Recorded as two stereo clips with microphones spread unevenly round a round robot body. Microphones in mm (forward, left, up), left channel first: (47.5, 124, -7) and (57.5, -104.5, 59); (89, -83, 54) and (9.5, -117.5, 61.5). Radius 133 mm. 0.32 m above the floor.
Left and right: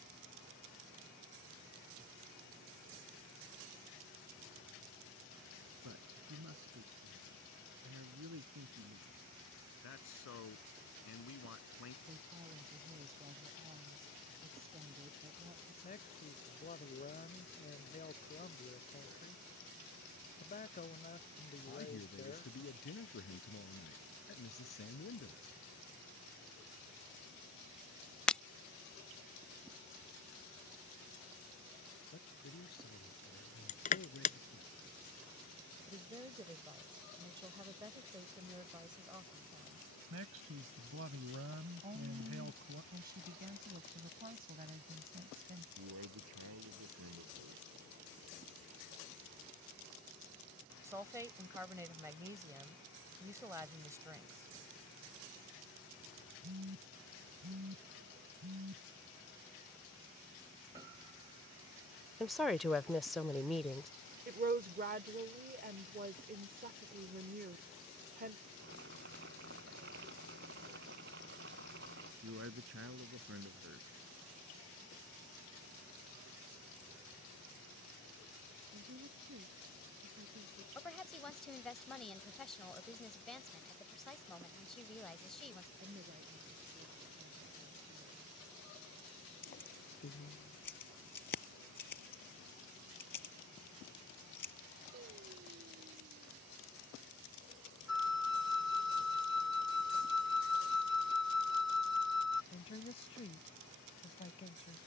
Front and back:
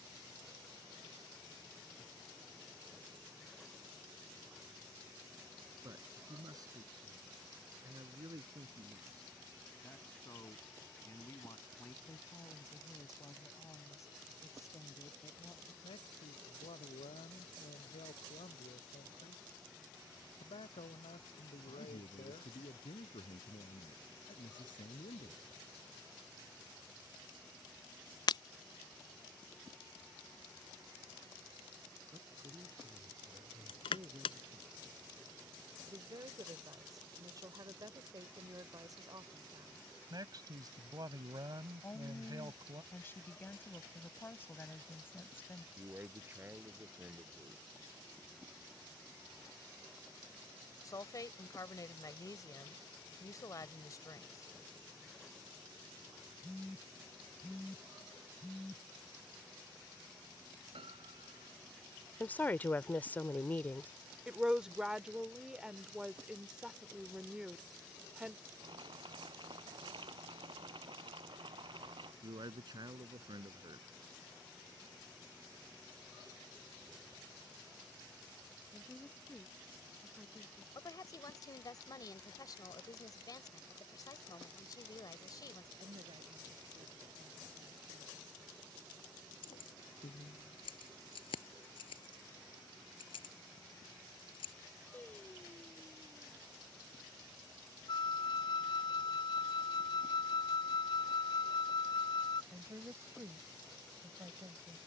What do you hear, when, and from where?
5.8 s a man speaking: 115° right
9.8 s a man speaking: 100° left
12.1 s a woman speaking: 25° right
15.8 s a man speaking: 40° left
21.7 s a man speaking: 60° left
28.3 s breaking glass: 15° left
32.1 s a man speaking: 135° left
33.7 s crushing: 35° left
35.9 s a woman speaking: 170° right
40.1 s a man speaking: 125° right
41.8 s a woman speaking: 35° right
45.8 s a man speaking: 95° right
50.8 s a woman speaking: straight ahead
56.4 s a phone buzzing: 55° right
60.7 s a piano: 160° right
62.2 s a woman speaking: 40° left
64.3 s a woman speaking: 80° right
68.5 s boiling: 140° right
72.2 s a man speaking: 130° right
78.7 s a woman speaking: 45° right
80.8 s a woman speaking: 20° left
85.8 s a woman speaking: 150° right
89.4 s keys jangling: 50° left
94.9 s singing: 45° right
97.9 s a flute: straight ahead
102.5 s a woman speaking: 140° left